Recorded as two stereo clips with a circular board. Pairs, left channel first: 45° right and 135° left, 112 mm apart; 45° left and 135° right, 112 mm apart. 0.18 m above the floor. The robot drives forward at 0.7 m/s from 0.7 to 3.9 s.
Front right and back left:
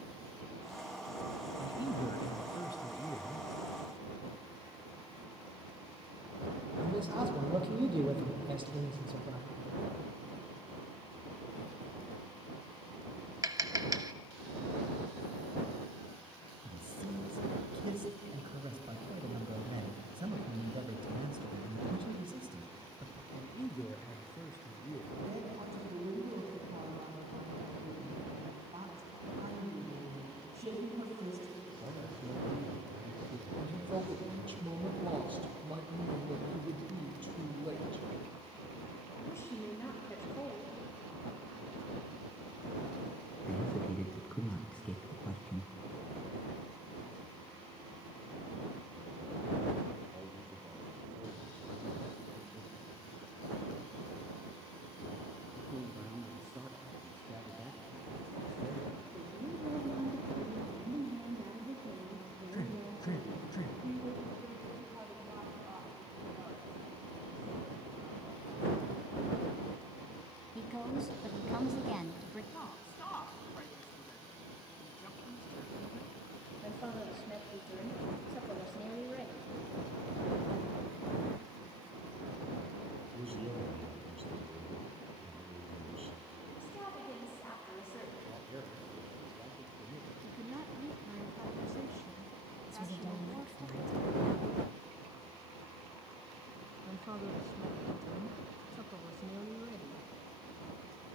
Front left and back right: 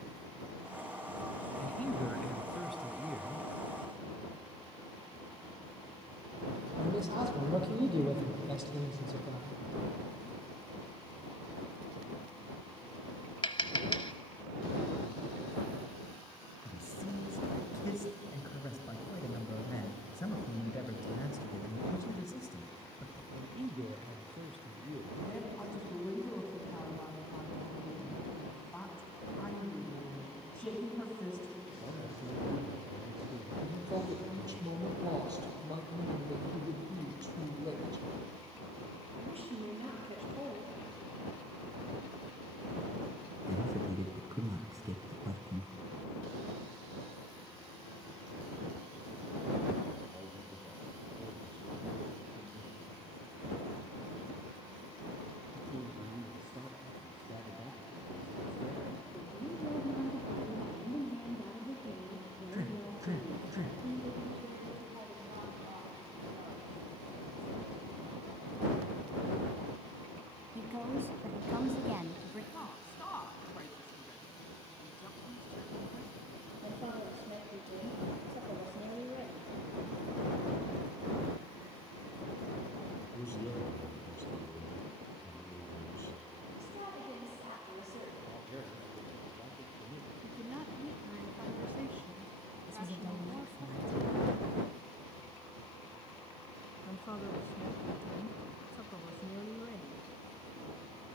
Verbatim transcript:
An eager and thirsty ear. And Miss Osborne, what can you do with him? Asked Haynes in surprise. Kissed and caressed by quite a number of men, some of whom endeavored to masturbate him, which he resisted. An eager and thirsty ear. Then out of the window of the caravan upon the fat, tiny woman, shaking her fist, and he felt that each moment lost might mean that he would be too late. I wish you knew not that hold. I hesitated but could not escape the question. He goes, but he comes again to bring... Stop, stop! cried Mister Red. You jumped from his chair, didn't you? My father has met me to him. Supper was nearly ready. Who's the other one? Mister Red. Extravagant after a certain... Well, here, he could not meet her in conversation. Rational or My father was met me to him. Supper was nearly ready.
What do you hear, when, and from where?
1.6 s a man speaking: 25° right, 2 m; by 3.5 s 80° right, 1.4 m
6.8 s a man speaking: straight behind, 5 m
13.4 s tapping: 80° left, 0.8 m
16.6 s a man speaking: 105° left, 2.5 m
23.4 s a man speaking: 105° right, 3.5 m
25.2 s a woman speaking: 125° left, 10 m
31.7 s a man speaking: 175° right, 6.5 m
33.6 s a woman speaking: 175° left, 5 m
39.2 s a woman speaking: 110° right, 4 m
43.5 s a man speaking: 115° right, 1.5 m
50.1 s a man speaking: straight behind, 5.5 m
55.5 s a man speaking: 160° right, 3 m
59.1 s a woman speaking: 125° left, 3 m
62.5 s a man speaking: 85° right, 2 m
63.8 s a woman speaking: 165° right, 7 m
70.5 s a woman speaking: 150° right, 1.0 m
72.5 s a woman speaking: straight ahead, 1.7 m
76.6 s a woman speaking: 140° right, 3.5 m
83.1 s a man speaking: 115° left, 4.5 m
86.5 s a woman speaking: 115° right, 8.5 m
88.3 s a man speaking: straight behind, 3 m
90.2 s a woman speaking: 170° left, 1.1 m
92.7 s a woman speaking: 140° right, 1.0 m
96.8 s a woman speaking: 105° left, 1.2 m